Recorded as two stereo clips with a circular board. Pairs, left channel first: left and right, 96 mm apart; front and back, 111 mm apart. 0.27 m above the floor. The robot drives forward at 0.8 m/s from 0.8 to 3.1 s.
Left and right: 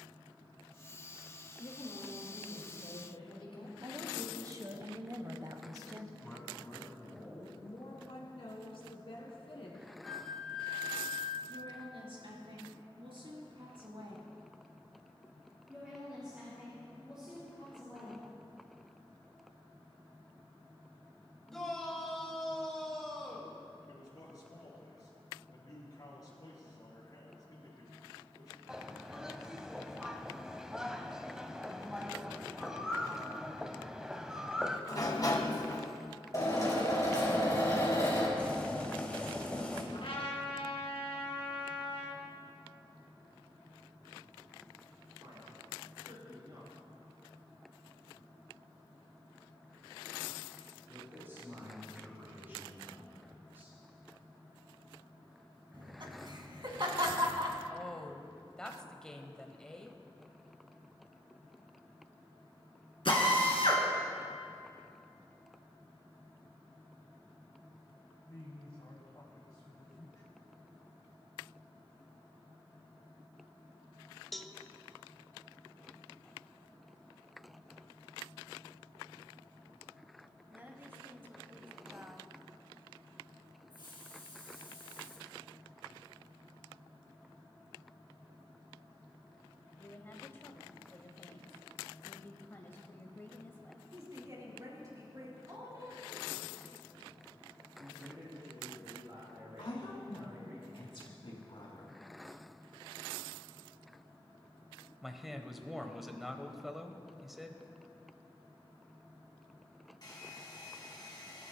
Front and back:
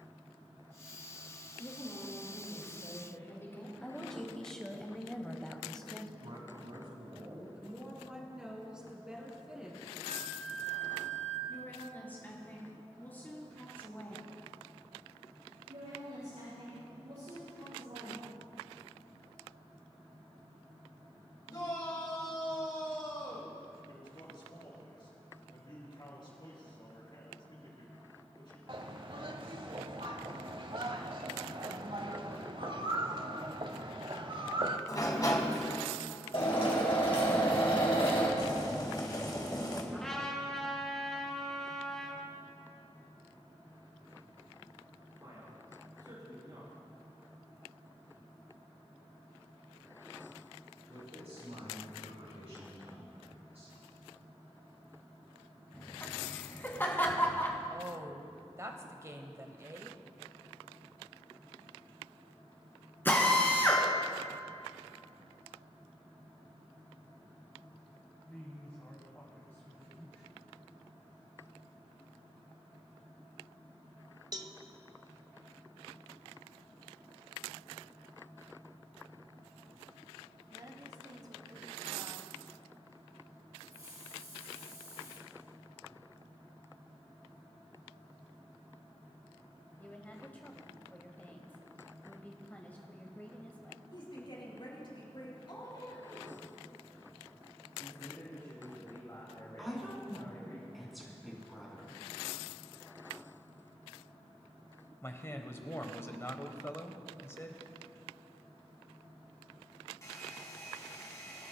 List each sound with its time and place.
1.6 s a woman speaking: 55° left, 5.5 m; by 3.7 s 70° left, 5 m
3.8 s a woman speaking: 80° right, 1.2 m
6.2 s a man speaking: 175° left, 2.5 m
7.5 s a woman speaking: 100° left, 2.5 m
10.0 s a flute: 10° left, 1.1 m
11.5 s a woman speaking: 70° right, 4 m
15.7 s a woman speaking: 170° right, 5.5 m
21.5 s a shout: 5° left, 1.7 m
23.9 s a man speaking: 45° left, 4 m
28.7 s a bird: 170° right, 0.8 m
34.9 s a sliding door: 50° left, 1.4 m
36.3 s a drill: 35° left, 3.5 m
38.4 s boiling: 25° left, 2 m
39.9 s a trumpet: 85° left, 2.5 m
45.2 s a man speaking: 130° right, 4.5 m
50.9 s a man speaking: 155° right, 6 m
55.7 s laughter: 70° right, 2 m
57.7 s a woman speaking: 165° left, 1.0 m
63.0 s a drill: 70° left, 2.5 m
68.3 s a woman speaking: 60° left, 1.4 m
74.3 s a cowbell: straight behind, 0.6 m
80.5 s a woman speaking: 145° right, 1.3 m
83.7 s a hiss: 125° left, 3 m
89.8 s a woman speaking: 60° left, 1.0 m
93.9 s a woman speaking: 40° right, 4.5 m
97.8 s a man speaking: 55° right, 3.5 m
99.6 s a woman speaking: 90° left, 3 m
105.0 s a man speaking: 5° right, 1.1 m
110.0 s a hair dryer: 55° left, 2 m